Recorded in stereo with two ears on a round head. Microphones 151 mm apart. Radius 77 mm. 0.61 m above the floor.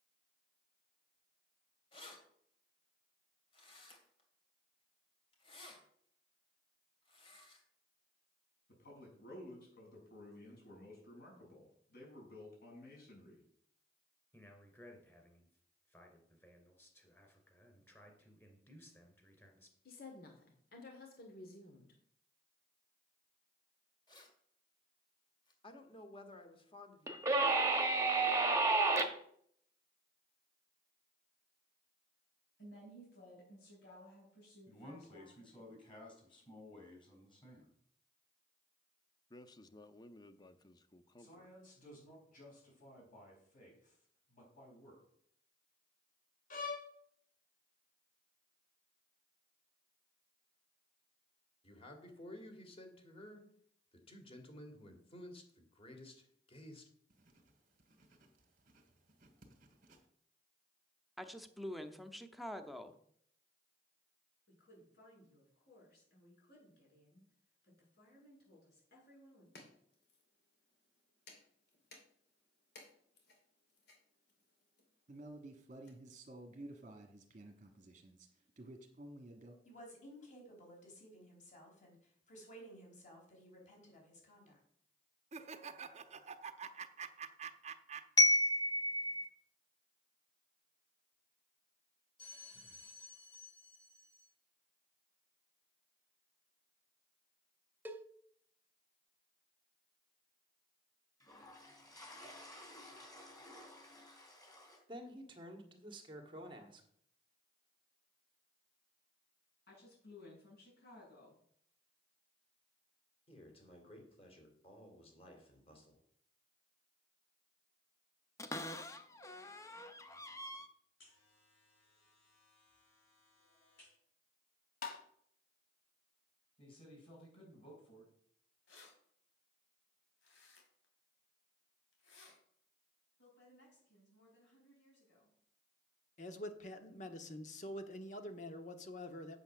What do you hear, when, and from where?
1.9 s keys jangling: 30° left (ahead or behind), 2.5 m
8.7 s a man speaking: 65° left (ahead or behind), 5 m
14.3 s a man speaking: 15° left (ahead or behind), 2.5 m
19.9 s a woman speaking: 55° left (ahead or behind), 1.6 m
24.1 s keys jangling: 25° left (ahead or behind), 2 m
25.6 s a woman speaking: 35° left (ahead or behind), 1.3 m
27.1 s a scream: 20° right (ahead or behind), 1.2 m
32.6 s a woman speaking: 65° left (ahead or behind), 4.5 m
34.7 s a man speaking: 30° left (ahead or behind), 4.5 m
39.3 s a man speaking: 25° left (ahead or behind), 0.6 m
41.2 s a man speaking: 55° left (ahead or behind), 5 m
46.5 s a violin: 55° left (ahead or behind), 2.0 m
51.6 s a man speaking: 35° left (ahead or behind), 2 m
57.1 s writing: 50° right (ahead or behind), 1.6 m
61.2 s a woman speaking: centre (ahead or behind), 0.9 m
64.5 s a woman speaking: 65° left (ahead or behind), 6.5 m
69.5 s chopping: 65° left (ahead or behind), 2.5 m
75.1 s a man speaking: 45° right (ahead or behind), 1.3 m
79.7 s a woman speaking: 45° left (ahead or behind), 4 m
85.3 s laughter: 40° right (ahead or behind), 0.8 m
88.2 s a chime: 25° left (ahead or behind), 0.6 m
92.2 s a bell: 30° left (ahead or behind), 1.8 m
97.8 s a cowbell: 10° right (ahead or behind), 0.7 m
101.2 s a toilet flushing: 25° left (ahead or behind), 3 m
104.9 s a man speaking: 30° right (ahead or behind), 1.6 m
109.7 s a woman speaking: 70° left (ahead or behind), 6 m
113.3 s a man speaking: 35° left (ahead or behind), 3 m
118.4 s a cupboard door: 20° left (ahead or behind), 0.7 m
121.0 s a buzzer: 85° left, 6.5 m
124.8 s tapping: 60° left (ahead or behind), 1.6 m
126.6 s a man speaking: 35° left (ahead or behind), 5 m
128.7 s keys jangling: 80° left, 3 m
133.2 s a woman speaking: 75° left (ahead or behind), 6 m
136.2 s a man speaking: 45° left (ahead or behind), 1.1 m